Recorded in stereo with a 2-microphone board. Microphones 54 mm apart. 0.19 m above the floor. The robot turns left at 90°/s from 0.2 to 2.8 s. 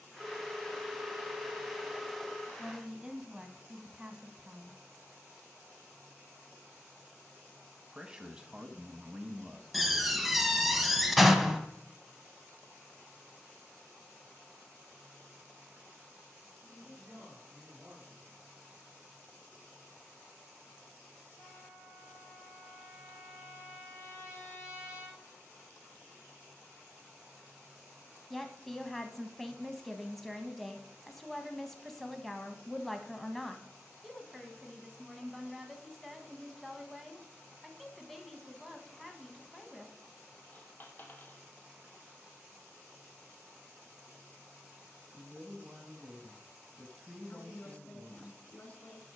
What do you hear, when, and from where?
0.2 s a ringtone: 5° left, 0.7 m; by 2.5 s 155° left, 0.7 m
2.6 s a woman speaking: 5° right (ahead or behind), 1.3 m; by 4.8 s 15° right (ahead or behind), 1.3 m
7.9 s a man speaking: 15° right (ahead or behind), 1.0 m
9.7 s a door slam: centre (ahead or behind), 0.9 m
16.6 s a man speaking: 35° right (ahead or behind), 4.5 m
21.4 s a trumpet: 65° left (ahead or behind), 5 m
28.3 s a woman speaking: 5° left (ahead or behind), 1.0 m
34.0 s a woman speaking: centre (ahead or behind), 1.5 m
40.5 s a dropped coin: 30° left (ahead or behind), 2 m
45.1 s a woman speaking: 20° right (ahead or behind), 1.1 m
47.3 s a woman speaking: 35° left (ahead or behind), 2.5 m